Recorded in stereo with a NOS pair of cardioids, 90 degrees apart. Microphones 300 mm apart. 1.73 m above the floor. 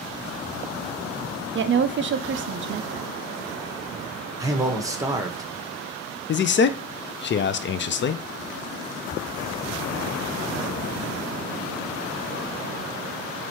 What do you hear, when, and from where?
1.6 s a woman speaking: 40° right, 0.5 m
4.4 s a man speaking: 10° right, 1.0 m
6.3 s a man speaking: 35° left, 0.6 m